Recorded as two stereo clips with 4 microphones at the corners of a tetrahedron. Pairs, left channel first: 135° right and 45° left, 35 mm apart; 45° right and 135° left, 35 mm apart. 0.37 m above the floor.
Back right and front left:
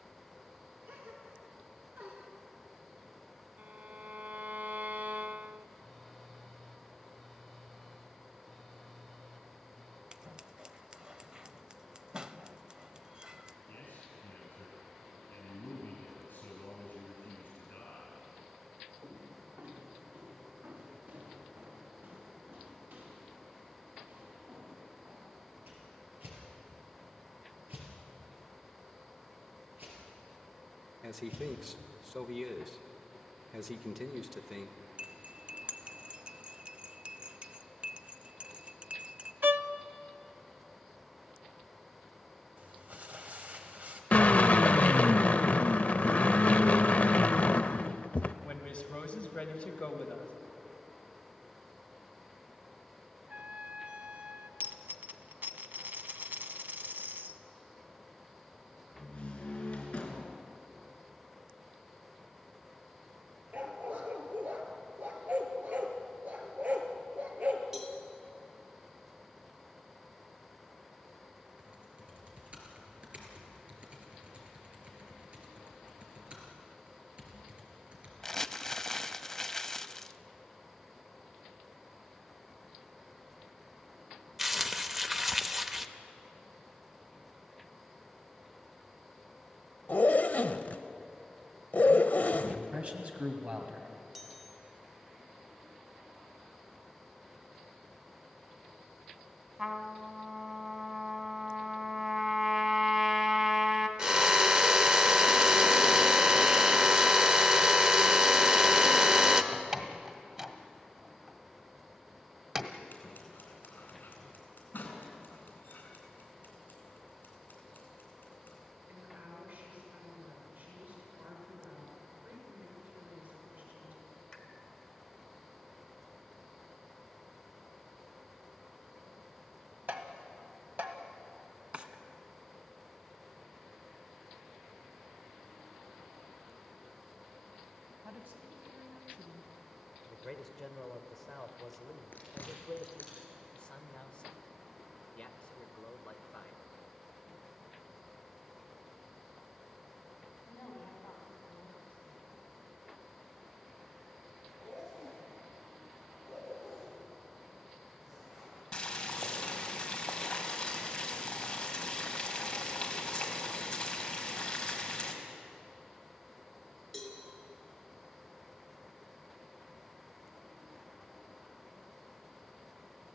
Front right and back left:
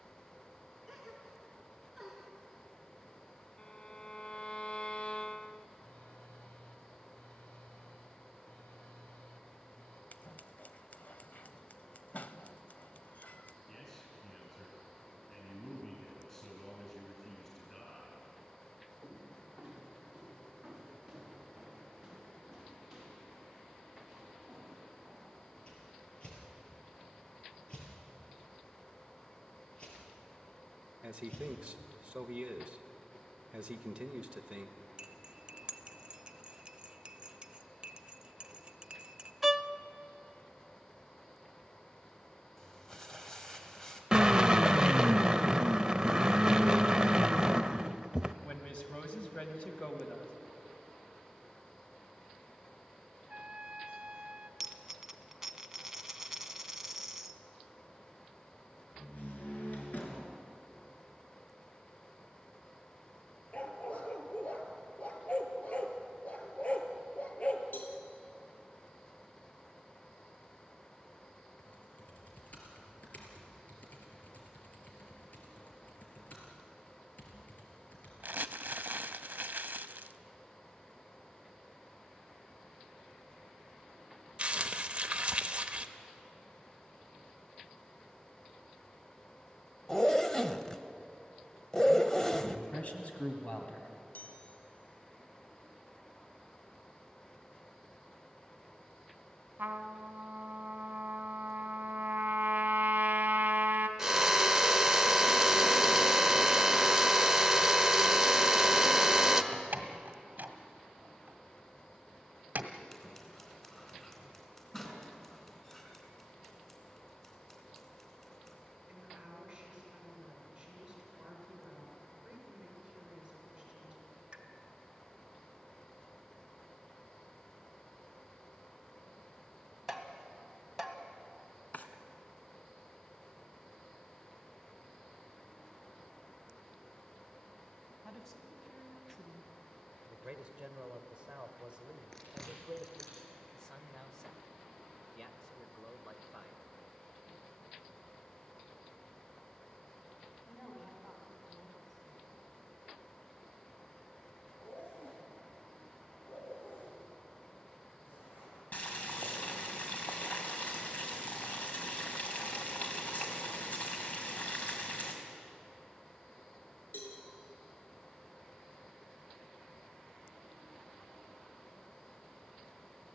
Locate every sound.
0.9 s a gasp: 45° left, 3.5 m
3.6 s a violin: 15° left, 0.5 m
5.8 s a phone buzzing: 45° right, 2.5 m
10.1 s scissors: 20° right, 0.6 m
13.7 s a man speaking: 120° right, 4 m
19.0 s footsteps: 65° left, 5 m; by 25.4 s 40° left, 12.5 m
25.7 s a whoosh: 15° left, 5 m
31.0 s a man speaking: 105° left, 0.9 m
35.0 s cutlery clinking: 80° left, 0.6 m
39.4 s a violin: 50° left, 0.6 m
42.6 s crumpling: 25° left, 1.7 m
44.1 s a drill: 160° right, 0.6 m
48.4 s a woman speaking: 90° right, 2.5 m
53.3 s a trumpet: 85° left, 0.7 m
54.6 s a dropped coin: 55° left, 0.9 m
58.9 s a door slam: 80° right, 3 m
63.5 s a dog barking: 5° left, 1.9 m
67.7 s a cowbell: 30° right, 3 m
71.6 s typing on a keyboard: 5° right, 4 m
78.2 s crumpling: 150° left, 0.7 m
84.4 s crumpling: 120° left, 0.9 m
89.9 s a zipper: 115° right, 0.9 m
92.5 s a man speaking: straight ahead, 2 m
94.2 s a chime: 35° right, 2 m
99.6 s a trumpet: 120° left, 1.5 m
104.0 s a drill: 70° left, 1.1 m
109.5 s a door slam: 115° left, 1.5 m
112.9 s scissors: 115° right, 4 m
118.9 s a woman speaking: 65° left, 7 m
124.3 s a pop: 160° left, 1.4 m
129.9 s tapping: 50° left, 1.9 m
131.7 s a drawer: 10° right, 1.2 m
138.0 s a woman speaking: 35° left, 2.5 m
140.1 s a man speaking: 140° left, 1.6 m
142.1 s chewing: 115° right, 6.5 m
143.5 s a man speaking: 100° right, 1.1 m
150.4 s a woman speaking: 125° right, 2 m
154.6 s a zipper: 40° right, 6.5 m
158.7 s boiling: 75° right, 3 m
166.9 s a cowbell: 50° right, 4 m